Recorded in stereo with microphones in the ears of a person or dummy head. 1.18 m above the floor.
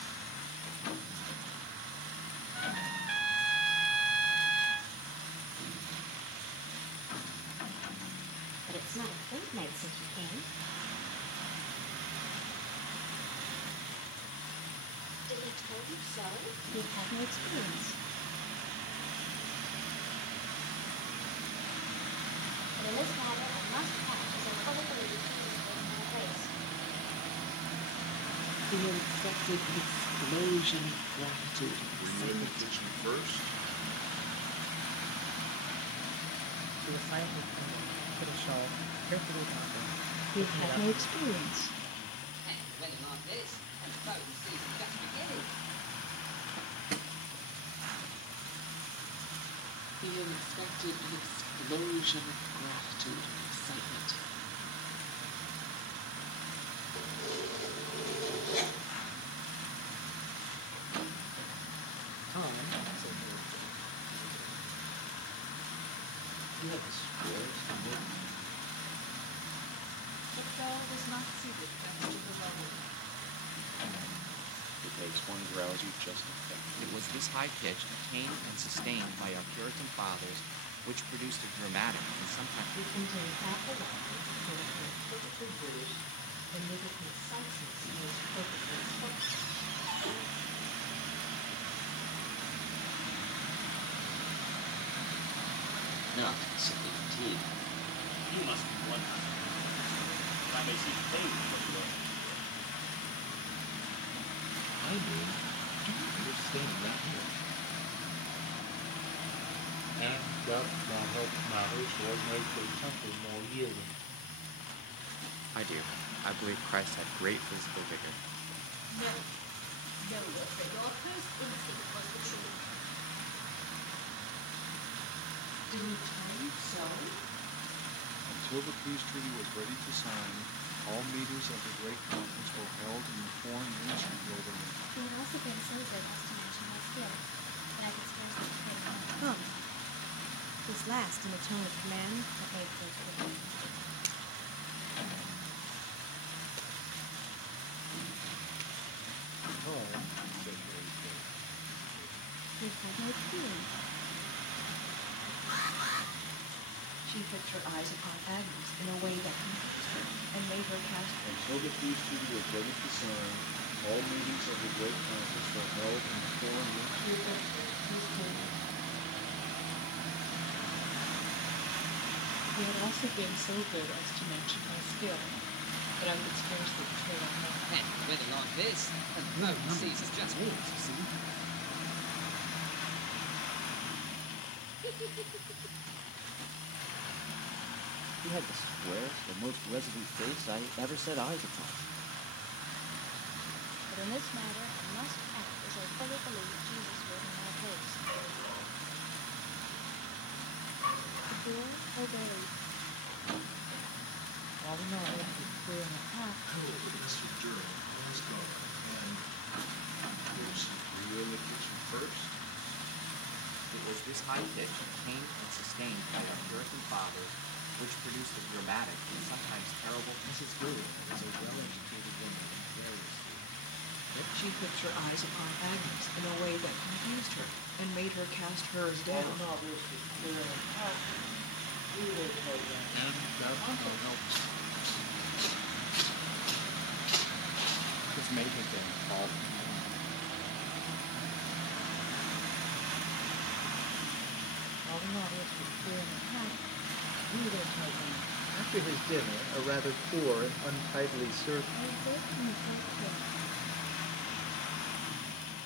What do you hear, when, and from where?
2.5 s a trumpet: 5° left (ahead or behind), 5 m
8.7 s a woman speaking: 5° left (ahead or behind), 3.5 m
15.3 s a woman speaking: 60° left (ahead or behind), 5.5 m
16.7 s a woman speaking: 65° left (ahead or behind), 2 m
22.8 s a woman speaking: 65° left (ahead or behind), 9 m
28.7 s a woman speaking: 30° left (ahead or behind), 1.2 m
32.0 s a man speaking: 80° right, 1.4 m
36.8 s a man speaking: 60° right (ahead or behind), 0.5 m
40.3 s a woman speaking: 40° left (ahead or behind), 1.7 m
42.4 s a man speaking: 20° left (ahead or behind), 7 m
46.6 s a drawer: 40° right (ahead or behind), 0.9 m
50.0 s a woman speaking: 25° left (ahead or behind), 3 m
57.0 s keys jangling: 45° left (ahead or behind), 3.5 m
62.3 s a man speaking: 70° left (ahead or behind), 1.7 m
66.6 s a man speaking: 45° left (ahead or behind), 4.5 m
70.4 s a woman speaking: 85° left, 3.5 m
74.8 s a man speaking: 10° right (ahead or behind), 2 m
76.8 s a man speaking: 60° right (ahead or behind), 0.6 m
82.7 s a woman speaking: 35° left (ahead or behind), 8 m
89.2 s a cupboard door: 65° left (ahead or behind), 8 m
95.9 s a man speaking: 30° left (ahead or behind), 3.5 m
98.3 s a man speaking: 80° left, 6.5 m
104.8 s a man speaking: 40° left (ahead or behind), 1.4 m
110.0 s a man speaking: 45° left (ahead or behind), 3 m
115.5 s a man speaking: 65° right (ahead or behind), 0.6 m
118.9 s a woman speaking: 85° left, 6.5 m
125.7 s a woman speaking: 60° left (ahead or behind), 7 m
128.2 s a man speaking: 10° right (ahead or behind), 0.9 m
134.9 s a woman speaking: 70° left (ahead or behind), 2.5 m
139.2 s a woman speaking: 50° right (ahead or behind), 0.7 m
144.0 s a finger snap: 20° right (ahead or behind), 0.9 m
149.6 s a man speaking: 40° left (ahead or behind), 0.9 m
152.6 s a woman speaking: 45° left (ahead or behind), 0.6 m
155.5 s an alarm: 55° left (ahead or behind), 4.5 m
157.1 s a woman speaking: 75° left (ahead or behind), 7 m
161.2 s a man speaking: 50° left (ahead or behind), 2.5 m
167.0 s a woman speaking: 40° left (ahead or behind), 8.5 m
172.6 s a woman speaking: 30° left (ahead or behind), 2.5 m
177.7 s a man speaking: 55° right (ahead or behind), 0.7 m
179.3 s a man speaking: 65° right (ahead or behind), 0.9 m
184.8 s a giggle: 15° left (ahead or behind), 0.6 m
188.2 s a man speaking: 15° right (ahead or behind), 0.6 m
193.9 s a woman speaking: 20° right (ahead or behind), 0.8 m
198.1 s a dog barking: 75° left (ahead or behind), 8 m
201.3 s a woman speaking: 55° left (ahead or behind), 0.7 m
204.6 s a man speaking: 20° left (ahead or behind), 0.6 m
206.4 s a man speaking: 80° left, 6.5 m
210.9 s a man speaking: 85° left, 3 m
213.7 s a man speaking: 80° right, 1.3 m
220.2 s a man speaking: 80° left, 0.9 m
224.3 s a woman speaking: 80° left, 2.5 m
229.1 s a man speaking: 25° left (ahead or behind), 6.5 m
232.9 s a man speaking: 65° left (ahead or behind), 0.9 m
234.3 s footsteps: 65° left (ahead or behind), 8 m; by 238.0 s 30° left (ahead or behind), 9.5 m
238.2 s a man speaking: 45° left (ahead or behind), 0.8 m
244.8 s a man speaking: 20° left (ahead or behind), 0.8 m
248.5 s a man speaking: 10° right (ahead or behind), 0.9 m
251.7 s a woman speaking: 65° left (ahead or behind), 0.9 m